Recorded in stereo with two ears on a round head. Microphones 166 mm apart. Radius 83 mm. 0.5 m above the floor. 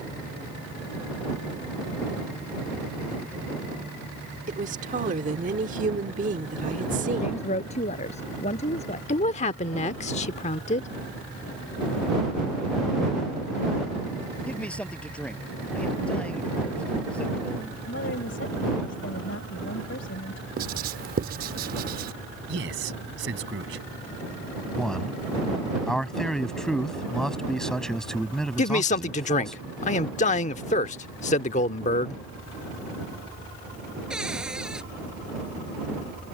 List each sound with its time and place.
4.5 s a woman speaking: 45° right (ahead or behind)
7.2 s a woman speaking: 35° left (ahead or behind)
9.1 s a woman speaking: 40° left (ahead or behind)
14.5 s a man speaking: 5° left (ahead or behind)
17.8 s a woman speaking: 70° left (ahead or behind)
20.6 s writing: 50° right (ahead or behind)
22.5 s a man speaking: 70° right (ahead or behind)
24.8 s a man speaking: 5° left (ahead or behind)
28.6 s a man speaking: 40° left (ahead or behind)
34.1 s a cupboard door: 5° right (ahead or behind)